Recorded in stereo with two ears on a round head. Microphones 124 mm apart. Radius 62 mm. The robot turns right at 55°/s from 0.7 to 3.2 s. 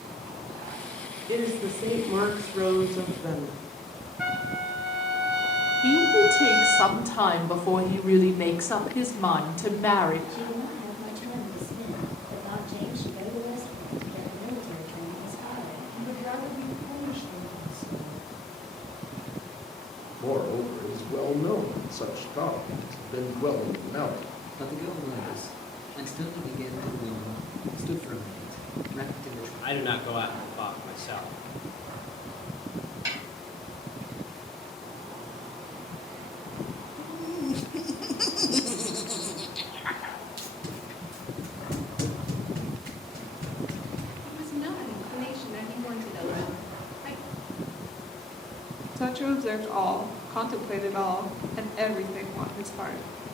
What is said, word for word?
It is the Saint Mark's Rose of Venice. He will take some time before he really makes up his mind to marry. She will not have much money to spend, but thought James should go to West Point to get the military training his father. He would rather be Polish than concerned. Moreover, it is well known that such goblins have been dwelling in the mountain. But the girl rose, and slowly began to bloom, stood for a minute, wrapped in the tree. I do not go out in the fog myself. Sancho observed all, contemplated all, and everything won his heart.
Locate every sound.
1.3 s a woman speaking: 105° right, 0.8 m; by 3.6 s straight ahead, 0.8 m
4.2 s a trumpet: 5° right (ahead or behind), 1.2 m
5.8 s a woman speaking: 15° left (ahead or behind), 0.8 m
10.3 s a woman speaking: 45° right (ahead or behind), 2.5 m
15.9 s a woman speaking: 35° right (ahead or behind), 2.5 m
20.2 s a man speaking: 25° left (ahead or behind), 0.9 m
24.6 s a man speaking: 10° left (ahead or behind), 1.1 m
29.6 s a man speaking: 35° left (ahead or behind), 0.9 m
33.0 s a snare drum: 25° right (ahead or behind), 3.5 m
37.0 s laughter: 5° left (ahead or behind), 0.7 m
40.4 s tape being pulled: 80° right, 3.5 m
44.2 s a woman speaking: centre (ahead or behind), 1.3 m
46.1 s a zipper: 45° right (ahead or behind), 3 m
49.0 s a woman speaking: 5° right (ahead or behind), 0.7 m